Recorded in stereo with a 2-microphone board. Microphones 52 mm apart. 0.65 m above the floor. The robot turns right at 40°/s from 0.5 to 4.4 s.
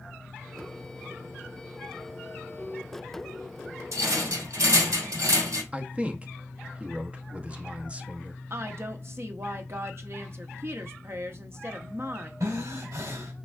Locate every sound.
3.9 s a rattle: 60° right (ahead or behind), 3.5 m; by 5.6 s 80° right, 3.5 m
5.7 s a man speaking: 25° right (ahead or behind), 0.8 m
8.5 s a woman speaking: 50° right (ahead or behind), 0.8 m
12.4 s breathing: 70° right (ahead or behind), 4 m